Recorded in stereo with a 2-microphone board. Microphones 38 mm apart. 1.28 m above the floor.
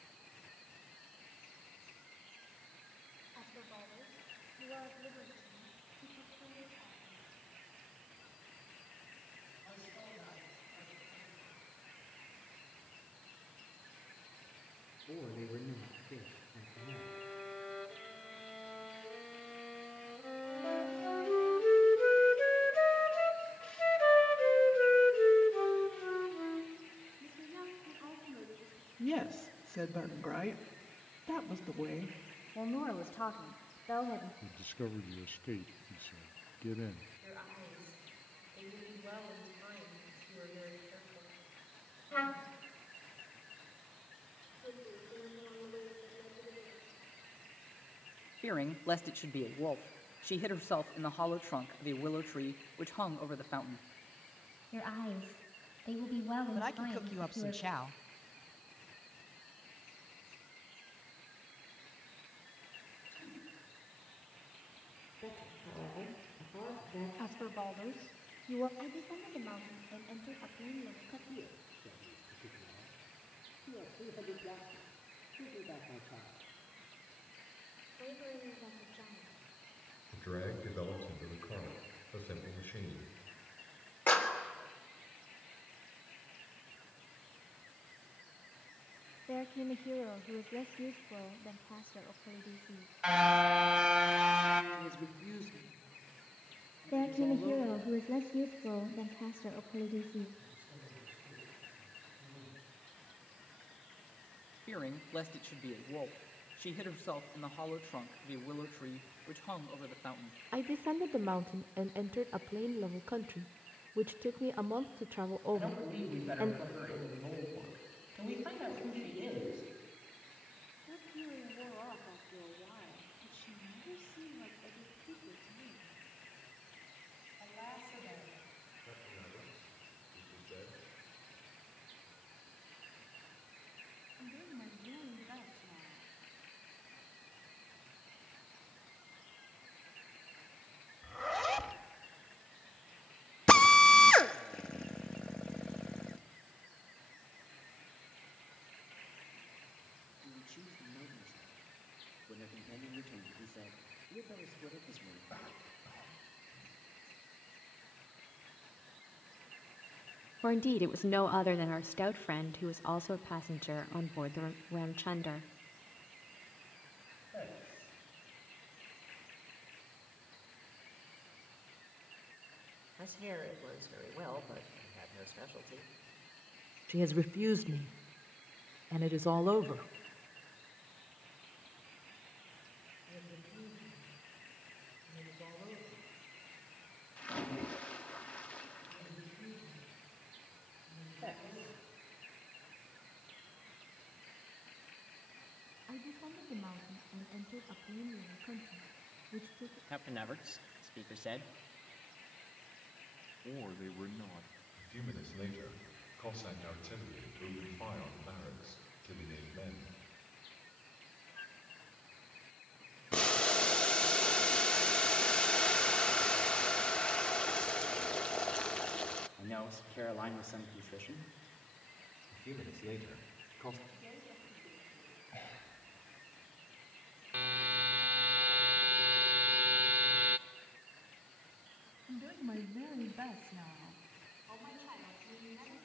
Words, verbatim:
After powers, you are liberty to fulfill your purpose. I saw that as a punishment. Or they were named fish and canary. Mister Young, can I promote you? Yes, said Button Bright. That was the way. While Nora was talking, Belle had... We've discovered your escape, he said. Get in. Your eyes. They will be well in time if you are very careful. Quickly, stand along the ways that led to the village. Fearing lest it should be a wolf, she hid herself in the hollow trunk of a willow tree which hung over the fountain. Your eyes. They will be well in time. But I can cook you up some chow. As for Baldur's, you are... I descended the mountain and entered a plain like cut here, said the crooked lad. You are three hundred blacksmiths. Give me back my child. Bravery is like a giant. The drag develops into the cart, a simple machine. There came a hero who was less useful than Pastor Okolidesi. He has refused me. There came a hero who was less useful than Pastor Okolidesi. Fearing lest it should be a wolf, she hid herself in the hollow trunk of a willow tree which hung over the fountain. I descended the mountain and entered a plain level country, which took me a month to travel over. I don't believe we better and put her in the mole fork. Can we find out who she is? Her feeling wore off after a while, but she never seemed like other people to me. Alas, Adele. Captain Ilex, people said. I'm doing my very best now. You would choose the mountain trail. When her companion returned, he said, We had better split up this morning. For indeed, it was no other than our stout friend who was also a passenger on board the Ramchunder. Thanks. As hair, it was very well, but I have no specialty. She has refused me, and it is all over. She has refused me, and it is all over. She has refused me, and it is all over. I descended the mountain and entered a plain level country, which took... Captain Everts, the speaker said. Or they were not. A few minutes later, Cossack artillery opened fire on the barracks, killing eight men. I know, said Caroline with some contrition. A few minutes later, Cossack... Today a crucial day. I'm doing my very best now. Oh, my child, may you never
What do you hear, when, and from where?
3.3 s a woman speaking: 5° right (ahead or behind), 4 m; by 7.2 s 10° left (ahead or behind), 7.5 m
9.6 s a man speaking: 75° left (ahead or behind), 9 m
15.1 s a man speaking: 65° left (ahead or behind), 3.5 m
16.8 s a violin: 15° left (ahead or behind), 1.9 m
20.6 s a flute: 30° left (ahead or behind), 1.7 m
27.2 s a woman speaking: 70° right (ahead or behind), 4 m
29.0 s a woman speaking: 15° left (ahead or behind), 2 m
32.5 s a woman speaking: 85° left, 1.3 m
34.4 s a man speaking: 55° left (ahead or behind), 0.6 m
37.2 s a woman speaking: 45° right (ahead or behind), 6.5 m
42.1 s a trumpet: 70° left (ahead or behind), 1.9 m
44.6 s a woman speaking: 85° left, 5 m
48.4 s a man speaking: 85° left, 0.6 m
54.7 s a woman speaking: 60° left (ahead or behind), 1.6 m
56.5 s a man speaking: 5° left (ahead or behind), 0.6 m
63.1 s a woman speaking: 80° left, 7 m
65.2 s a woman speaking: 65° left (ahead or behind), 4 m
67.2 s a woman speaking: 45° left (ahead or behind), 1.9 m
68.8 s a woman speaking: 35° left (ahead or behind), 3 m
71.3 s a man speaking: 60° left (ahead or behind), 3.5 m
78.0 s a woman speaking: 25° left (ahead or behind), 5.5 m
80.1 s a man speaking: 70° left (ahead or behind), 5.5 m
84.1 s a clap: 55° left (ahead or behind), 3.5 m
89.3 s a woman speaking: 45° left (ahead or behind), 0.8 m
93.0 s a car horn: 10° right (ahead or behind), 3 m
94.7 s a woman speaking: 75° left (ahead or behind), 2.5 m
96.9 s a woman speaking: 60° left (ahead or behind), 1.1 m
100.4 s a man speaking: 40° right (ahead or behind), 8 m
104.7 s a man speaking: 55° left (ahead or behind), 1.1 m
110.5 s a woman speaking: 65° right (ahead or behind), 0.5 m
115.5 s a woman speaking: 20° right (ahead or behind), 9 m
120.9 s a woman speaking: 65° left (ahead or behind), 2.5 m
127.4 s a woman speaking: 80° left, 9 m
128.8 s a man speaking: 80° left, 5 m
134.2 s a woman speaking: 65° right (ahead or behind), 2.5 m
141.0 s a zipper: 5° left (ahead or behind), 1.1 m
143.5 s a drill: 30° left (ahead or behind), 0.6 m
150.2 s a man speaking: 30° left (ahead or behind), 2.5 m
155.3 s a cough: 80° left, 7 m
160.4 s a woman speaking: 70° left (ahead or behind), 0.5 m
167.3 s a man speaking: 85° left, 8.5 m
173.0 s a man speaking: 55° right (ahead or behind), 2 m
176.9 s a woman speaking: 75° right (ahead or behind), 0.6 m
183.0 s a woman speaking: 20° left (ahead or behind), 5 m
187.2 s a splash: 40° left (ahead or behind), 0.7 m
188.8 s a woman speaking: 85° left, 6.5 m
191.2 s a man speaking: 40° right (ahead or behind), 2 m
195.9 s a woman speaking: 75° right (ahead or behind), 1.9 m
199.9 s a man speaking: 20° right (ahead or behind), 0.9 m
203.4 s a man speaking: 45° left (ahead or behind), 1.1 m
204.8 s a man speaking: 50° left (ahead or behind), 5.5 m
211.3 s a flute: 75° left (ahead or behind), 0.7 m
213.1 s boiling: 30° left (ahead or behind), 0.6 m
219.4 s a man speaking: 75° left (ahead or behind), 2 m
222.3 s a man speaking: 80° left, 3 m
223.9 s a woman speaking: 20° left (ahead or behind), 7 m
225.3 s breathing: 75° left (ahead or behind), 5.5 m
227.3 s a buzzer: 60° right (ahead or behind), 0.7 m
232.1 s a woman speaking: 70° right (ahead or behind), 1.8 m
234.5 s a woman speaking: 60° right (ahead or behind), 5.5 m